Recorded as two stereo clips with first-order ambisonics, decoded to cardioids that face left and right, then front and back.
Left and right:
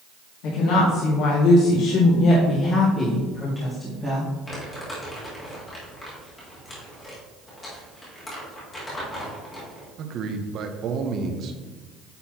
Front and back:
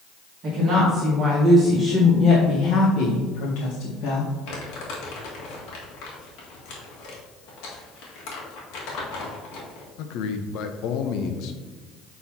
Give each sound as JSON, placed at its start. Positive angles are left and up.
{"t": 0.4, "sound": "a woman speaking", "azimuth_deg": 120, "distance_m": 2.0}
{"t": 4.5, "sound": "crumpling", "azimuth_deg": 15, "distance_m": 1.9}
{"t": 10.0, "sound": "a man speaking", "azimuth_deg": -35, "distance_m": 0.7}